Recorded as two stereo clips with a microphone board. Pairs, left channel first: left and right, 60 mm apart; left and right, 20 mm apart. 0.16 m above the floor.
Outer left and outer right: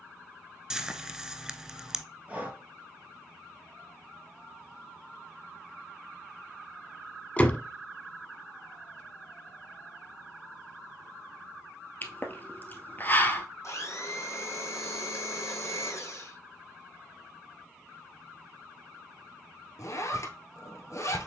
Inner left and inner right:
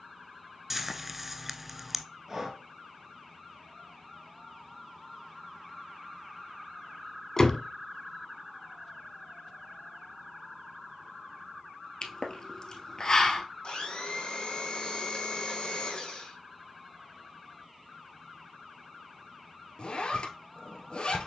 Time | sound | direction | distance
0.7 | frying | 10° right (ahead or behind) | 0.6 m
2.3 | breathing | 25° right (ahead or behind) | 1.3 m
7.4 | a door slam | 25° left (ahead or behind) | 0.8 m
12.0 | a pop | 30° left (ahead or behind) | 1.3 m
13.6 | a blender | 50° left (ahead or behind) | 1.7 m
19.8 | a zipper | 55° left (ahead or behind) | 1.4 m